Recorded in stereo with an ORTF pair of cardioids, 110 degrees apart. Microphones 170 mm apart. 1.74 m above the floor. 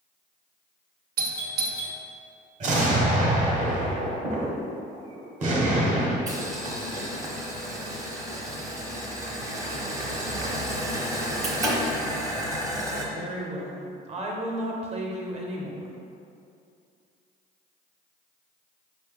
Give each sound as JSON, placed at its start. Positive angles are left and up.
{"t": 1.2, "sound": "a doorbell", "azimuth_deg": -65, "distance_m": 0.7}
{"t": 2.6, "sound": "an explosion", "azimuth_deg": -45, "distance_m": 0.8}
{"t": 6.3, "sound": "boiling", "azimuth_deg": -20, "distance_m": 0.6}
{"t": 13.2, "sound": "a woman speaking", "azimuth_deg": -40, "distance_m": 0.7}